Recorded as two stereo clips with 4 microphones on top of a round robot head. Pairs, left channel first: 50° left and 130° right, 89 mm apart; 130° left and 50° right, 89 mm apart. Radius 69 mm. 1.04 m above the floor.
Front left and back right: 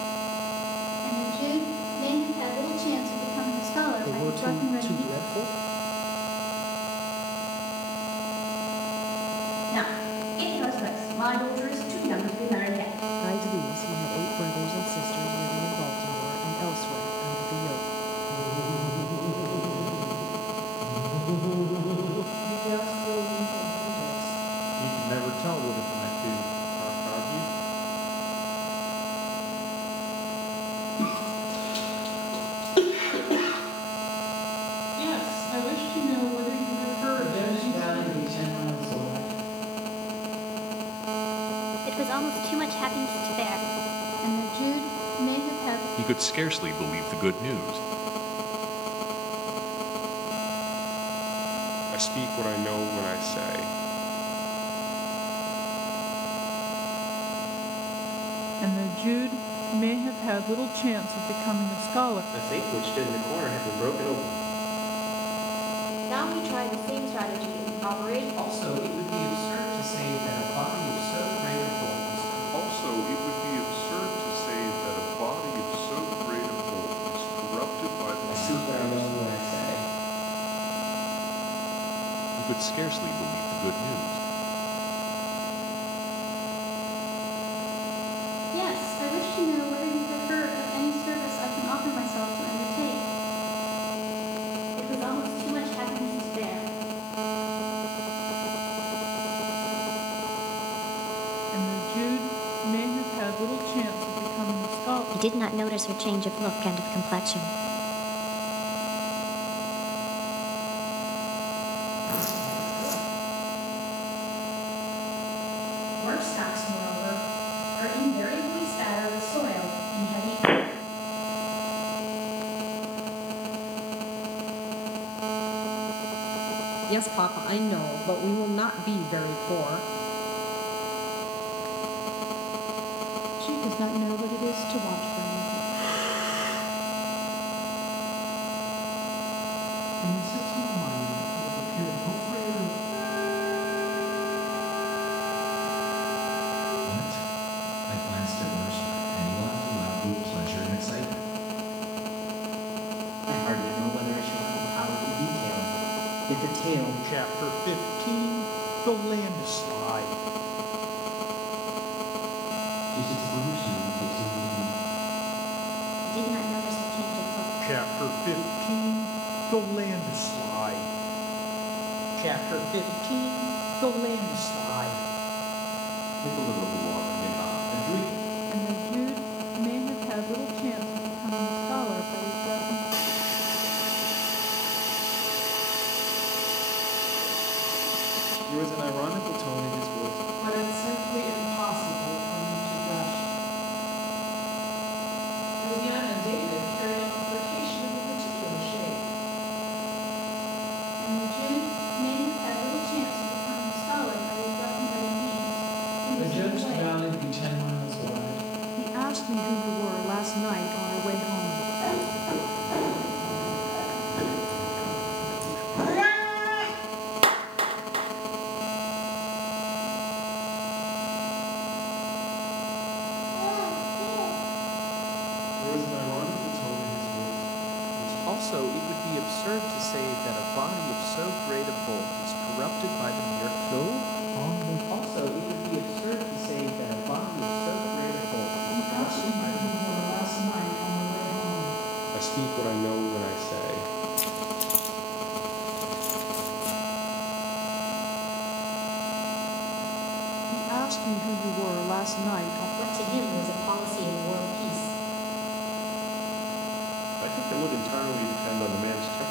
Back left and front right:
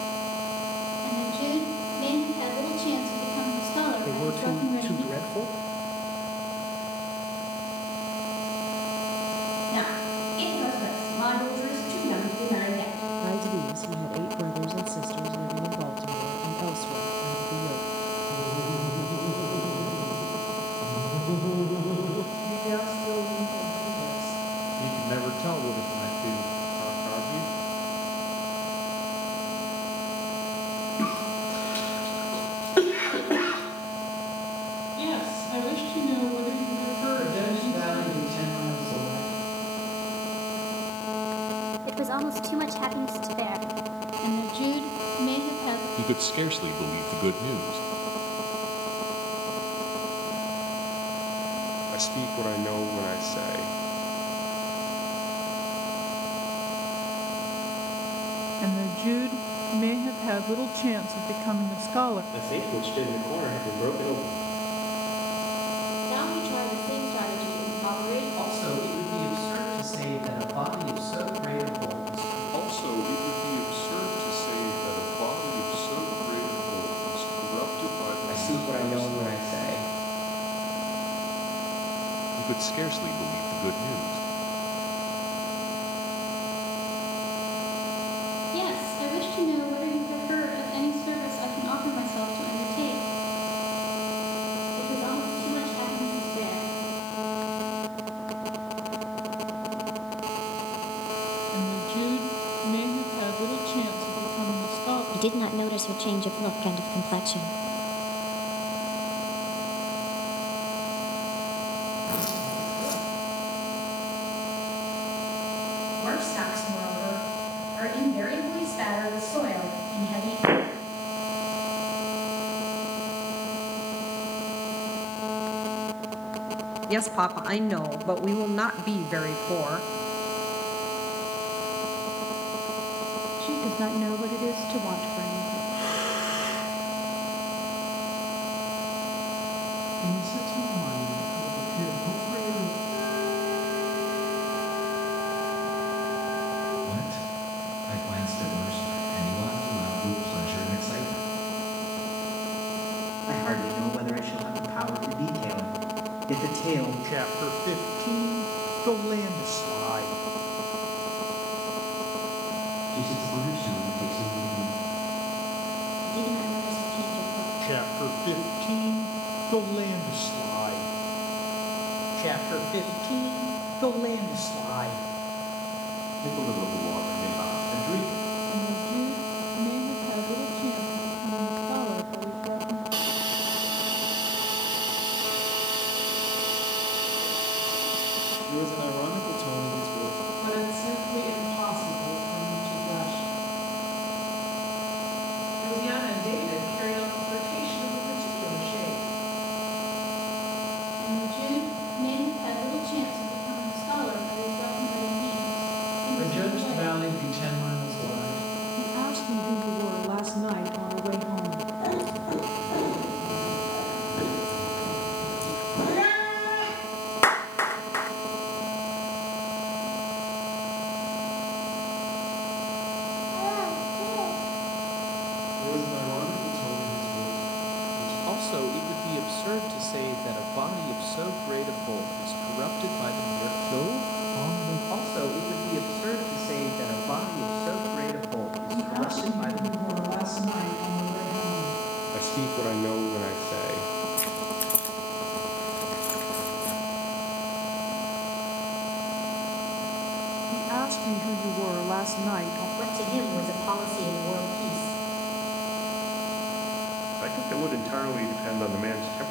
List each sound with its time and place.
1.0 s a woman speaking: 95° left, 4.5 m; by 5.0 s 125° left, 1.3 m
4.0 s a man speaking: 160° right, 1.6 m
9.7 s a woman speaking: 105° left, 7.5 m
13.2 s a woman speaking: 30° right, 0.8 m
18.3 s laughter: 85° left, 1.1 m
22.3 s a woman speaking: 170° right, 3 m
24.8 s a man speaking: 90° left, 1.3 m
31.0 s a cough: 60° left, 3.5 m
35.0 s a woman speaking: 100° left, 7.5 m
37.2 s a woman speaking: 5° left, 6 m
41.9 s a woman speaking: 60° right, 0.9 m
44.2 s a woman speaking: 100° left, 1.0 m
46.0 s a man speaking: 45° right, 0.8 m
51.9 s a man speaking: 130° left, 0.9 m
58.6 s a woman speaking: 85° right, 0.5 m
62.3 s a man speaking: 145° left, 4 m
66.1 s a woman speaking: 140° left, 4 m
68.4 s a man speaking: straight ahead, 7.5 m
72.5 s a man speaking: 120° left, 2 m
78.3 s a man speaking: 55° left, 2 m
82.4 s a man speaking: 90° left, 0.5 m
88.5 s a woman speaking: 105° left, 3 m
94.8 s a woman speaking: 145° left, 3.5 m
101.5 s a woman speaking: 115° left, 1.3 m
105.1 s a woman speaking: 145° left, 0.7 m
112.1 s a zipper: 100° left, 1.7 m
116.0 s a woman speaking: 45° left, 9 m
120.4 s a pop: 25° right, 0.7 m
126.9 s a woman speaking: 35° left, 0.9 m
133.4 s a woman speaking: 25° left, 1.2 m
135.7 s breathing: 85° left, 8.5 m
140.0 s a woman speaking: 15° right, 9.5 m
142.9 s a flute: 145° left, 4.5 m
146.8 s a man speaking: 20° left, 9.5 m
153.3 s a man speaking: 165° right, 2.5 m
157.0 s a man speaking: 5° left, 1.4 m
162.9 s a man speaking: 30° left, 3 m
166.1 s a woman speaking: 35° right, 2 m
167.6 s a man speaking: 110° left, 1.6 m
172.2 s a man speaking: straight behind, 1.9 m
176.2 s a man speaking: 15° left, 2 m
178.5 s a woman speaking: 30° right, 0.8 m
182.9 s a hiss: 10° right, 1.3 m
188.5 s a man speaking: 130° left, 1.4 m
190.4 s a woman speaking: 110° left, 7.5 m
195.6 s a woman speaking: 25° left, 9.5 m
201.0 s a woman speaking: 95° left, 4.5 m
206.2 s a woman speaking: 30° left, 6 m
208.8 s a woman speaking: 50° right, 1.4 m
211.8 s a cat meowing: 130° left, 6.5 m
217.2 s a clap: 165° right, 0.5 m
223.3 s a child speaking: 60° left, 1.8 m
225.6 s a man speaking: 5° right, 4.5 m
228.3 s a man speaking: 80° right, 0.9 m
233.6 s a man speaking: 5° right, 1.0 m
234.9 s a man speaking: 45° left, 1.9 m
238.7 s a woman speaking: 90° left, 9 m
242.1 s a man speaking: 70° left, 1.0 m
244.2 s keys jangling: 60° left, 0.6 m
250.5 s a woman speaking: 10° left, 1.2 m
252.8 s a woman speaking: 120° right, 4 m
257.2 s a man speaking: 115° right, 2.0 m